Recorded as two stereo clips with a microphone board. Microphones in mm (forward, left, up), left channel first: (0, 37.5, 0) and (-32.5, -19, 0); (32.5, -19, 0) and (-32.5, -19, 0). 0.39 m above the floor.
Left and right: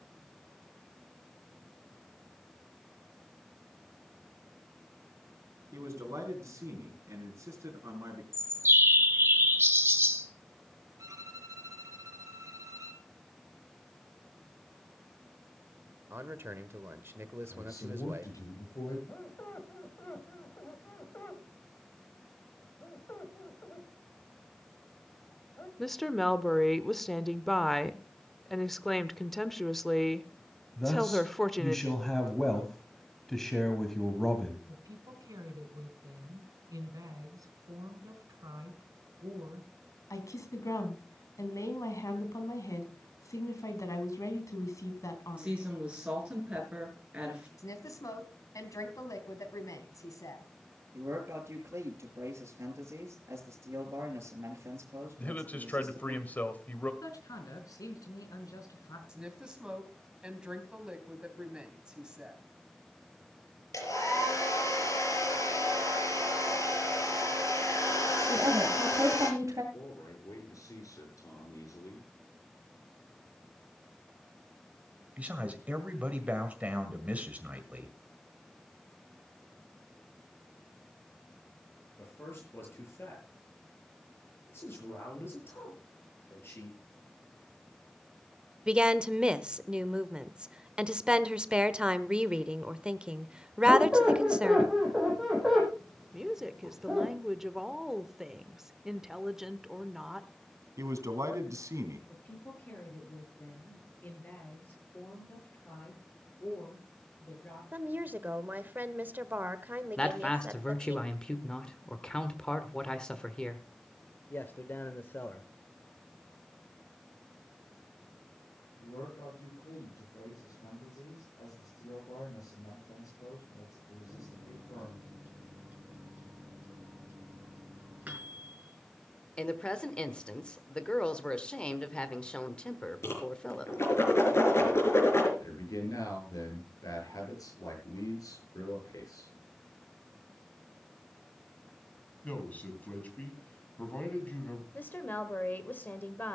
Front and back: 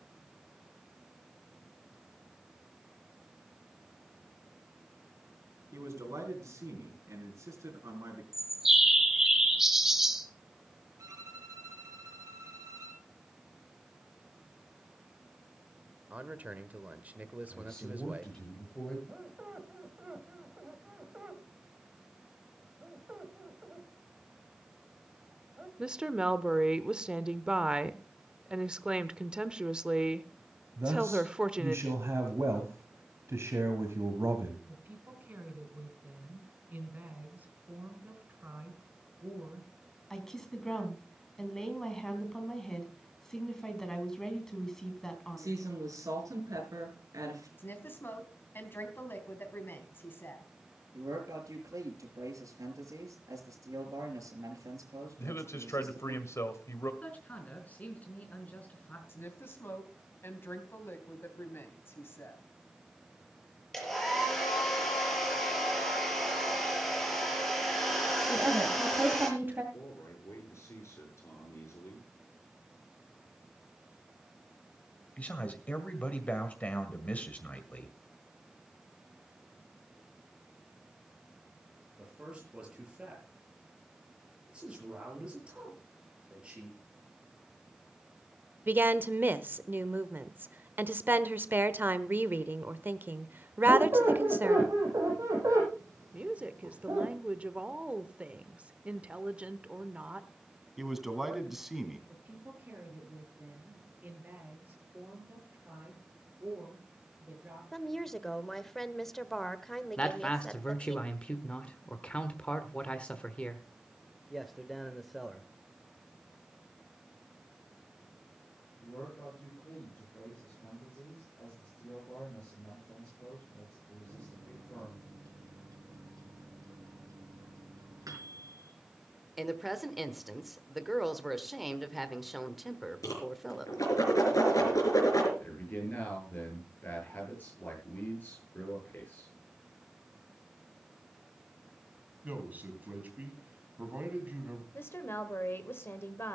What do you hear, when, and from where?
5.7 s a man speaking: 160° right, 4.5 m
8.3 s a bird: 100° right, 1.8 m
11.0 s a violin: 150° right, 3.5 m
16.1 s a man speaking: 130° right, 1.2 m
17.5 s a man speaking: 75° left, 9 m
19.1 s a squeak: 110° left, 1.6 m
25.8 s a woman speaking: 140° left, 0.8 m
30.8 s a man speaking: 145° left, 2.0 m
34.7 s a woman speaking: 125° right, 4 m
40.1 s a woman speaking: 80° left, 3.5 m
45.4 s a woman speaking: 170° left, 6.5 m
47.6 s a woman speaking: 50° left, 3 m
50.9 s a man speaking: 165° right, 6 m
55.2 s a man speaking: 5° left, 1.8 m
57.0 s a man speaking: 60° left, 4 m
59.1 s a woman speaking: 45° right, 3 m
63.7 s a hair dryer: 85° left, 6.5 m
68.3 s a woman speaking: 135° right, 2.5 m
69.7 s a man speaking: 35° left, 7 m
75.2 s a man speaking: 60° right, 1.8 m
82.0 s a man speaking: 105° left, 7 m
88.7 s a woman speaking: straight behind, 0.9 m
93.7 s a squeak: 150° left, 4.5 m
96.1 s a woman speaking: 170° left, 0.9 m
100.8 s a man speaking: 95° right, 2.5 m
102.1 s a woman speaking: 120° left, 9 m
107.7 s a woman speaking: 80° right, 1.1 m
110.0 s a man speaking: 15° left, 1.3 m
114.3 s a man speaking: 85° left, 1.0 m
118.8 s a man speaking: 70° left, 8 m
124.0 s a microwave: straight behind, 5 m
129.4 s a woman speaking: 95° left, 1.3 m
133.0 s a whoosh: 15° left, 4.5 m
135.4 s a man speaking: 60° left, 8 m
142.2 s a man speaking: 120° left, 3.5 m
144.7 s a woman speaking: 15° left, 1.7 m